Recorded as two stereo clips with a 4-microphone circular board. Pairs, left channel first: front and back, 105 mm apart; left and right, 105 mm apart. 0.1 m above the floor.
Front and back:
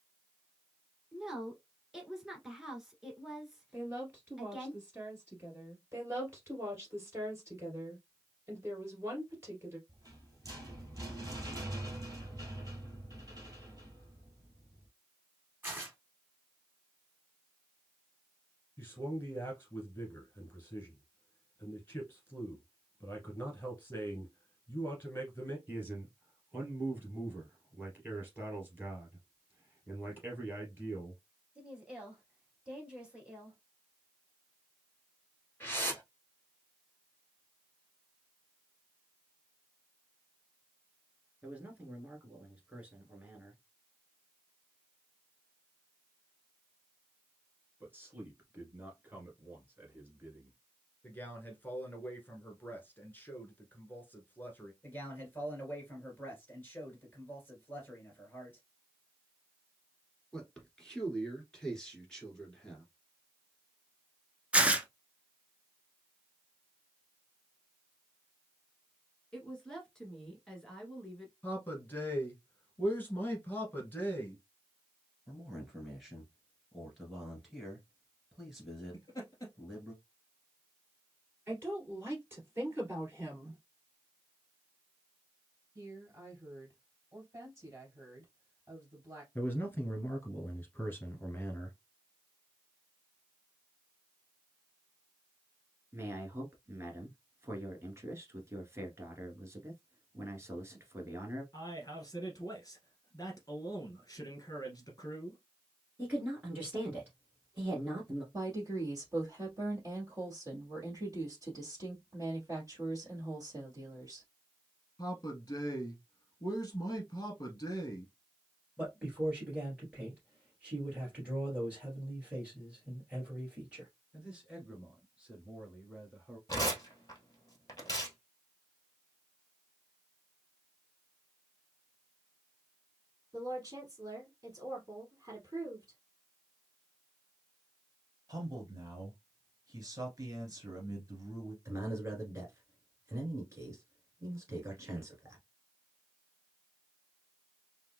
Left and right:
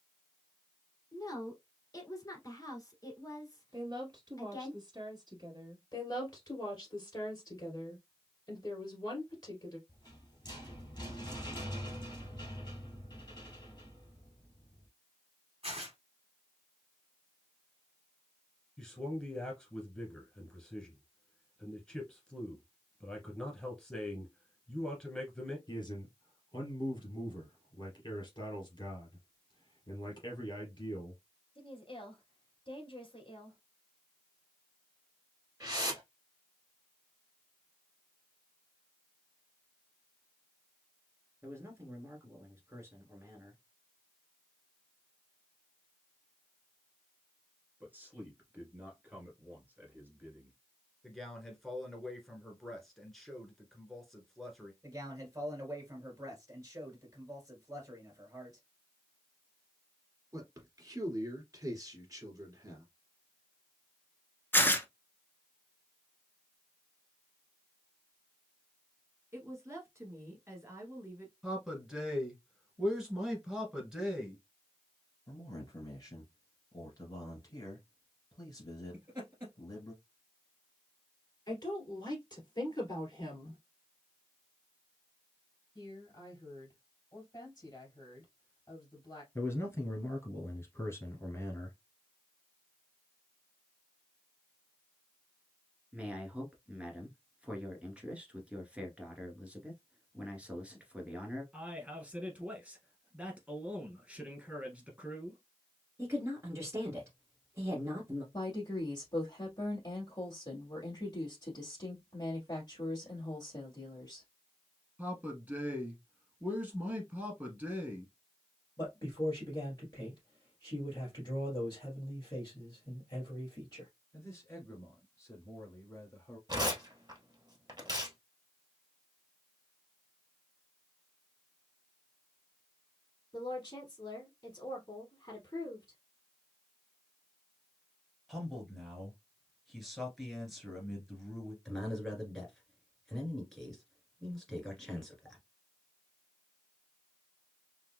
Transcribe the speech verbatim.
No, it was not the house. It was... They loved to watch Again? the stars together. They loved to watch the stars together. And there was one particular... She swung the axe with vigor and precision, and the chips flew, but I could not help saying, "You ought to make the ma-" He is an unmoved mover, like Aristotle's God, and like every ideal. He is ill, dangerously ill. There was nothing remarkable in his person or manner. But sleep did not come at once at his bidding. The gown had fallen away from her breast and showed the convulsive fluttering. The gown had fallen away from her breast and showed the convulsive fluttering of her heart. What peculiar tastes you children have. It was left to me, as I will leave it. Papa Day, where's my Papa Day? For more information, or to volunteer, please visit Libra. I don't like to think about him. Here I heard, or fancied I heard, of the black... There was nothing remarkable in his person or manner. May I hope, madam, for your interest with your fair daughter Elizabeth, when I solicit for the honor... I have said it twice. That alone should encourage the crew. He could not understand it. He had not been... By degrees, both Hepburn and Colston were introduced to distinct manufacturers and wholesale dealers. Papa Day, where's my Papa Day? But before she began to paint, she would have to draw those heavenly faces in every feature. And this Egremont, said Morley, rather hopeful. The Lord Chancellor, its oracle, had approved. Humbled now, he sought the answer amid the ruin. The man is rather deaf, and in any case, we must take our chance of that.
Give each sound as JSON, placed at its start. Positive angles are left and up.
{"t": 1.1, "sound": "a woman speaking", "azimuth_deg": 100, "distance_m": 1.3}
{"t": 3.7, "sound": "a woman speaking", "azimuth_deg": -115, "distance_m": 1.8}
{"t": 5.9, "sound": "a woman speaking", "azimuth_deg": 125, "distance_m": 2.5}
{"t": 9.9, "sound": "a rattle", "azimuth_deg": 130, "distance_m": 2.5}
{"t": 15.6, "sound": "tearing paper", "azimuth_deg": -110, "distance_m": 1.6}
{"t": 18.8, "sound": "a man speaking", "azimuth_deg": 15, "distance_m": 1.4}
{"t": 25.7, "sound": "a man speaking", "azimuth_deg": 115, "distance_m": 2.5}
{"t": 31.6, "sound": "a woman speaking", "azimuth_deg": 100, "distance_m": 2.0}
{"t": 35.6, "sound": "a whoosh", "azimuth_deg": -55, "distance_m": 1.7}
{"t": 41.4, "sound": "a man speaking", "azimuth_deg": -120, "distance_m": 1.5}
{"t": 47.8, "sound": "a man speaking", "azimuth_deg": -140, "distance_m": 1.7}
{"t": 51.0, "sound": "a man speaking", "azimuth_deg": 5, "distance_m": 1.1}
{"t": 54.8, "sound": "a man speaking", "azimuth_deg": -60, "distance_m": 2.0}
{"t": 60.3, "sound": "a man speaking", "azimuth_deg": -80, "distance_m": 1.9}
{"t": 64.5, "sound": "tearing paper", "azimuth_deg": 125, "distance_m": 0.7}
{"t": 69.3, "sound": "a woman speaking", "azimuth_deg": -75, "distance_m": 1.4}
{"t": 71.4, "sound": "a man speaking", "azimuth_deg": -20, "distance_m": 1.5}
{"t": 75.3, "sound": "a man speaking", "azimuth_deg": 95, "distance_m": 2.0}
{"t": 78.9, "sound": "laughter", "azimuth_deg": -35, "distance_m": 1.5}
{"t": 81.5, "sound": "a woman speaking", "azimuth_deg": 125, "distance_m": 2.0}
{"t": 85.8, "sound": "a woman speaking", "azimuth_deg": 130, "distance_m": 2.5}
{"t": 89.3, "sound": "a man speaking", "azimuth_deg": 50, "distance_m": 1.3}
{"t": 95.9, "sound": "a man speaking", "azimuth_deg": -155, "distance_m": 1.1}
{"t": 101.5, "sound": "a man speaking", "azimuth_deg": -20, "distance_m": 1.3}
{"t": 106.0, "sound": "a woman speaking", "azimuth_deg": -125, "distance_m": 1.5}
{"t": 108.3, "sound": "a woman speaking", "azimuth_deg": 135, "distance_m": 2.0}
{"t": 115.0, "sound": "a man speaking", "azimuth_deg": -30, "distance_m": 1.5}
{"t": 118.8, "sound": "a man speaking", "azimuth_deg": 105, "distance_m": 2.0}
{"t": 124.1, "sound": "a man speaking", "azimuth_deg": 110, "distance_m": 1.8}
{"t": 126.5, "sound": "tearing paper", "azimuth_deg": -45, "distance_m": 1.3}
{"t": 133.3, "sound": "a woman speaking", "azimuth_deg": 140, "distance_m": 2.5}
{"t": 138.3, "sound": "a man speaking", "azimuth_deg": 180, "distance_m": 1.6}
{"t": 141.7, "sound": "a man speaking", "azimuth_deg": 170, "distance_m": 1.7}